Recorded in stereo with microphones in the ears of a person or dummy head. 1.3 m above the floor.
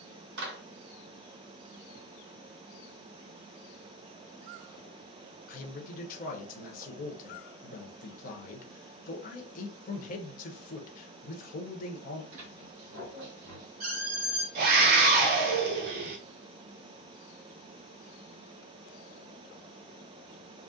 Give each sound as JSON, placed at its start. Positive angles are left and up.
{"t": 0.4, "sound": "a clap", "side_deg": -55, "distance_m": 1.6}
{"t": 5.5, "sound": "a man speaking", "side_deg": 45, "distance_m": 1.0}
{"t": 12.3, "sound": "a squeak", "side_deg": -40, "distance_m": 1.8}
{"t": 14.6, "sound": "a scream", "side_deg": -50, "distance_m": 0.8}